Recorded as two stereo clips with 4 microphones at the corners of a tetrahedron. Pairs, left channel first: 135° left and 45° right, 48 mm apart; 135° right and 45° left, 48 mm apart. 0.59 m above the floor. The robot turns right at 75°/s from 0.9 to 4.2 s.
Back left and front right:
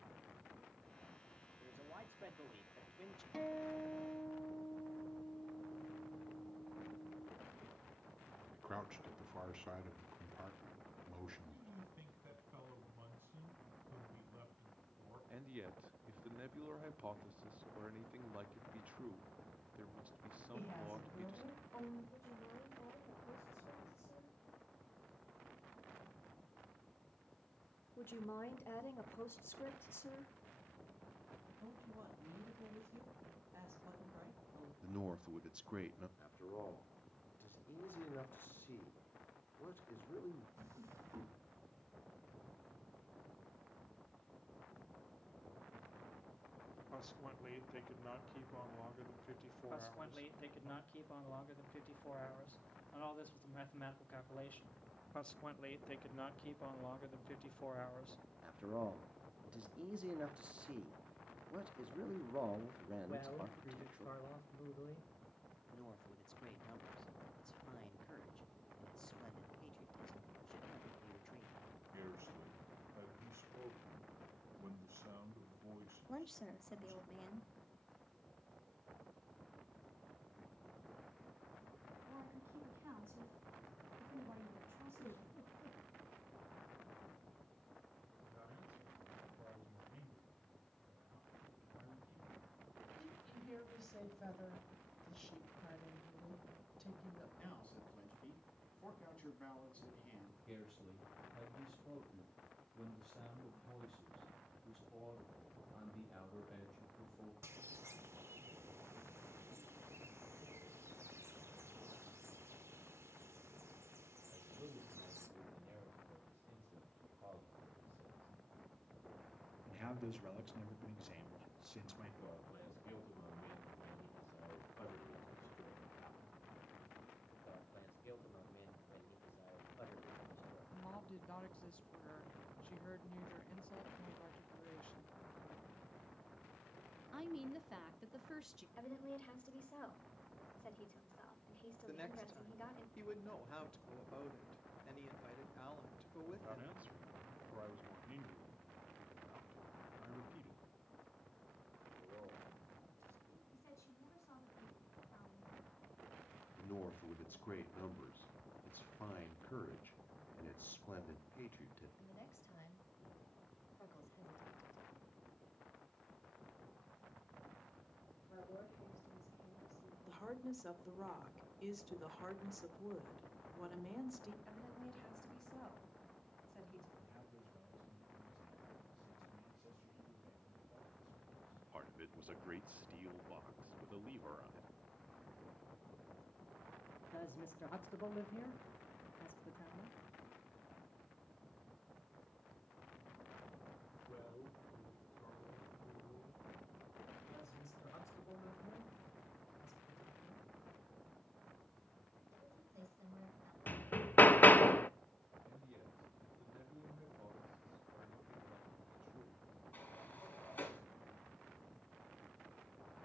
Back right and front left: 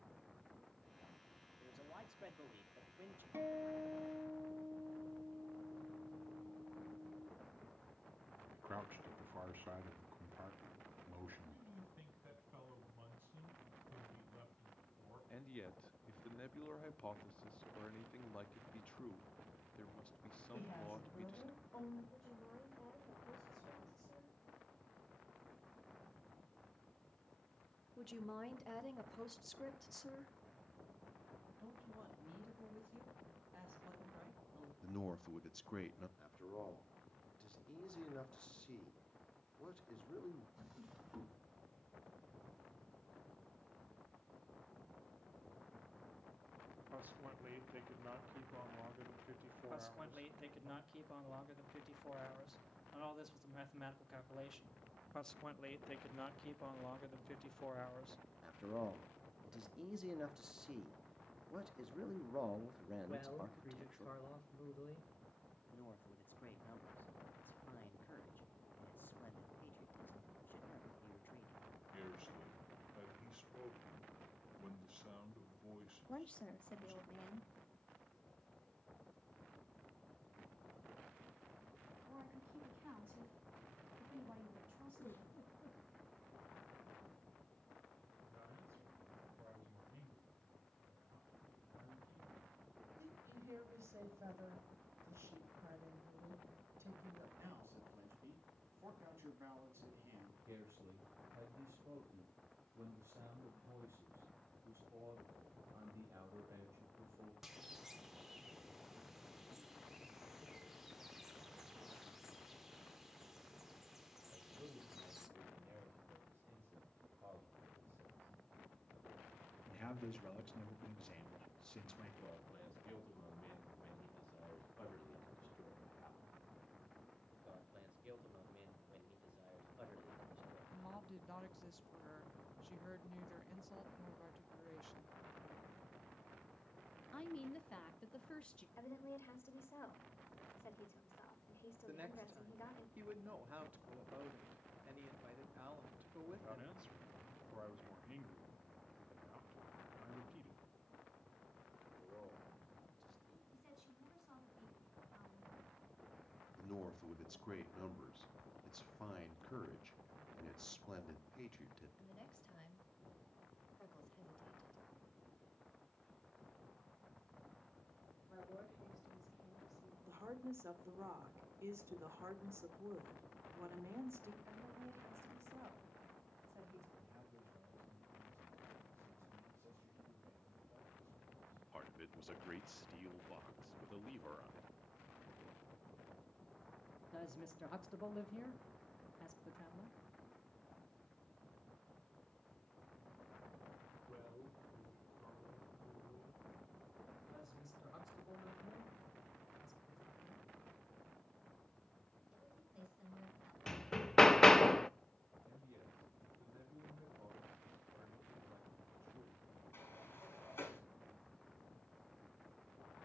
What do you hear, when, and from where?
1.6 s a man speaking: 65° right, 0.9 m; by 3.2 s 60° left, 0.9 m
3.3 s a guitar: 50° left, 1.3 m; by 7.3 s 115° left, 1.3 m
8.5 s a man speaking: 25° left, 1.2 m
11.5 s a man speaking: straight ahead, 4 m
15.3 s a man speaking: 85° right, 0.7 m
20.5 s a woman speaking: straight behind, 4 m
22.1 s a woman speaking: 145° left, 2 m
28.0 s a woman speaking: 140° left, 1.2 m
31.6 s a woman speaking: 10° right, 5 m
34.8 s a man speaking: 70° right, 0.6 m
36.2 s a man speaking: 160° left, 1.6 m
40.6 s a drawer: 30° right, 3.5 m
46.9 s a man speaking: 60° left, 1.4 m
49.7 s a man speaking: 115° left, 1.4 m
55.1 s a man speaking: 165° left, 0.6 m
58.4 s a man speaking: 15° right, 0.9 m
63.1 s a man speaking: 160° left, 2.5 m
65.7 s a man speaking: 155° right, 1.0 m
71.9 s a man speaking: 30° right, 2 m
76.1 s a woman speaking: 155° right, 1.1 m
82.1 s a woman speaking: 5° right, 6.5 m
85.0 s a giggle: straight behind, 6.5 m
88.2 s a man speaking: 30° left, 7 m
93.0 s a woman speaking: 55° left, 3 m
97.4 s a man speaking: 70° left, 4.5 m
100.5 s a man speaking: 55° left, 2.5 m
107.4 s a bird: 40° right, 1.1 m
114.3 s a man speaking: 10° left, 3 m
119.7 s a man speaking: 100° right, 1.2 m
122.2 s a man speaking: 155° left, 5 m
127.5 s a man speaking: 105° left, 2.5 m
130.7 s a woman speaking: 130° left, 0.7 m
137.1 s a woman speaking: 115° right, 1.0 m
138.8 s a woman speaking: 160° right, 2 m
141.9 s a woman speaking: 75° left, 1.1 m
146.3 s a man speaking: 10° right, 1.4 m
151.8 s a man speaking: 50° right, 2.5 m
153.5 s a woman speaking: 130° left, 4.5 m
156.6 s a man speaking: 150° left, 1.4 m
162.0 s a woman speaking: 150° left, 2.5 m
168.3 s a woman speaking: 140° left, 8 m
170.1 s a woman speaking: 45° left, 1.7 m
174.4 s a woman speaking: 60° left, 4 m
177.0 s a man speaking: 40° left, 3.5 m
181.7 s a man speaking: 45° right, 0.6 m
187.1 s a woman speaking: 150° left, 0.8 m
194.1 s a man speaking: 135° left, 8 m
197.3 s a woman speaking: 135° left, 8 m
202.3 s a woman speaking: 20° right, 6.5 m
203.7 s hammering: 150° left, 0.5 m
205.4 s a man speaking: 20° left, 6.5 m
209.7 s a sliding door: 175° right, 4.5 m